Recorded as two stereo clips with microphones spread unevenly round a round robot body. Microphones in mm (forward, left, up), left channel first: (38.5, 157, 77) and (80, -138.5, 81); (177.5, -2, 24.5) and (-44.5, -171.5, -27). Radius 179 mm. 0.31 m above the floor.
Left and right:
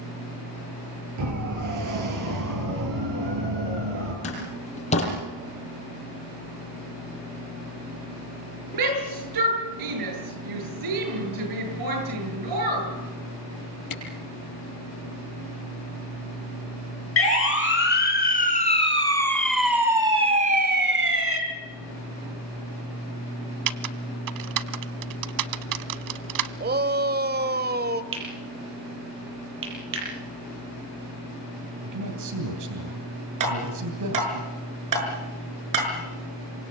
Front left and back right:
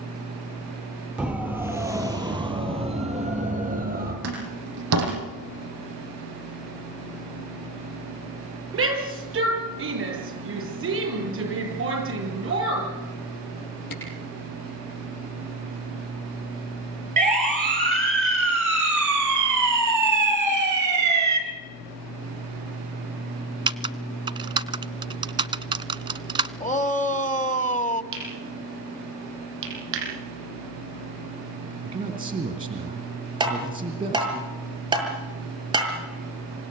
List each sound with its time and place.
1.2 s a siren: 55° right, 6.5 m; by 4.1 s 85° right, 7.5 m
4.2 s a door slam: 170° left, 6.5 m
8.7 s a shout: 100° right, 8 m
13.9 s a camera shutter: 90° left, 7.5 m
17.2 s a siren: 150° left, 5.5 m; by 21.4 s 130° right, 4 m
23.7 s typing on a keyboard: 70° right, 1.0 m
26.6 s a shout: 30° right, 1.5 m
28.1 s cutlery clinking: 135° right, 7.5 m
31.8 s a man speaking: 75° right, 3 m
33.4 s tapping: 70° right, 7 m